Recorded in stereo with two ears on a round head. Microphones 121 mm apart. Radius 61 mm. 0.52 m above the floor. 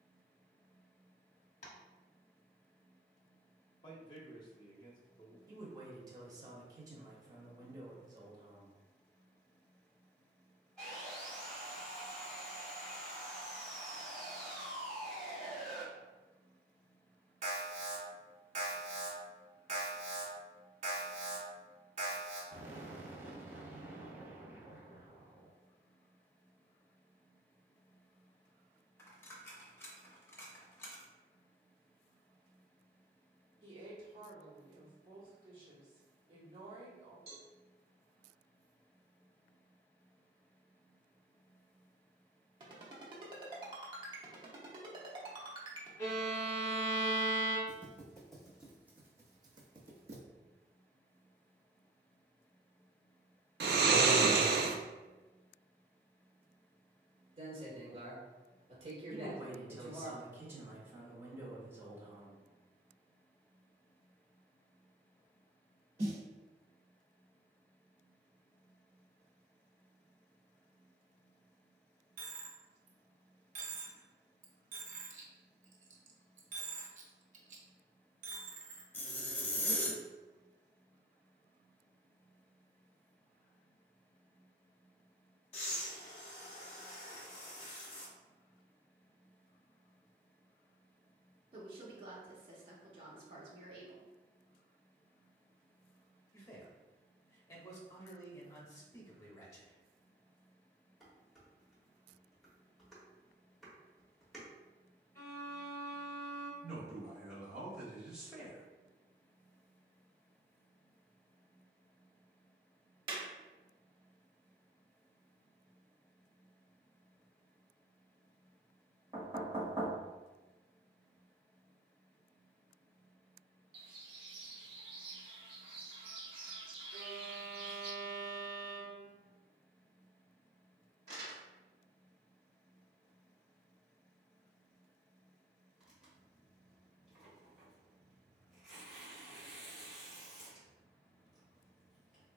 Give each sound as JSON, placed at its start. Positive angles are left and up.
{"t": 1.6, "sound": "tapping", "side_deg": 55, "distance_m": 0.8}
{"t": 3.8, "sound": "a man speaking", "side_deg": 30, "distance_m": 0.8}
{"t": 5.5, "sound": "a man speaking", "side_deg": -30, "distance_m": 0.9}
{"t": 10.8, "sound": "sawing", "side_deg": 5, "distance_m": 1.6}
{"t": 17.4, "sound": "an alarm", "side_deg": -55, "distance_m": 1.3}
{"t": 22.5, "sound": "an explosion", "side_deg": -15, "distance_m": 0.7}
{"t": 29.0, "sound": "a dropped coin", "side_deg": 15, "distance_m": 0.5}
{"t": 33.6, "sound": "a woman speaking", "side_deg": -35, "distance_m": 1.6}
{"t": 37.3, "sound": "a cowbell", "side_deg": -35, "distance_m": 1.4}
{"t": 42.6, "sound": "a ringtone", "side_deg": -35, "distance_m": 0.8}
{"t": 46.0, "sound": "a violin", "side_deg": 20, "distance_m": 1.5}
{"t": 47.7, "sound": "footsteps", "side_deg": 15, "distance_m": 1.4}
{"t": 53.6, "sound": "snoring", "side_deg": -85, "distance_m": 0.5}
{"t": 57.4, "sound": "a man speaking", "side_deg": -45, "distance_m": 1.7}
{"t": 59.1, "sound": "a man speaking", "side_deg": -15, "distance_m": 1.3}
{"t": 66.0, "sound": "a snare drum", "side_deg": -50, "distance_m": 0.9}
{"t": 72.2, "sound": "a dropped coin", "side_deg": -60, "distance_m": 0.7}
{"t": 78.9, "sound": "a zipper", "side_deg": 15, "distance_m": 0.6}
{"t": 85.5, "sound": "breathing", "side_deg": 45, "distance_m": 0.9}
{"t": 91.5, "sound": "a woman speaking", "side_deg": -40, "distance_m": 0.9}
{"t": 96.3, "sound": "a man speaking", "side_deg": 25, "distance_m": 0.9}
{"t": 101.0, "sound": "dishes clattering", "side_deg": 0, "distance_m": 1.1}
{"t": 105.2, "sound": "a violin", "side_deg": 20, "distance_m": 0.9}
{"t": 106.6, "sound": "a man speaking", "side_deg": -5, "distance_m": 1.8}
{"t": 113.1, "sound": "a clap", "side_deg": -40, "distance_m": 0.8}
{"t": 119.1, "sound": "knocking", "side_deg": -20, "distance_m": 1.5}
{"t": 123.7, "sound": "a bird", "side_deg": -40, "distance_m": 0.6}
{"t": 126.9, "sound": "a violin", "side_deg": -60, "distance_m": 0.6}
{"t": 131.1, "sound": "crumpling", "side_deg": -50, "distance_m": 1.2}
{"t": 135.8, "sound": "tearing paper", "side_deg": 0, "distance_m": 1.6}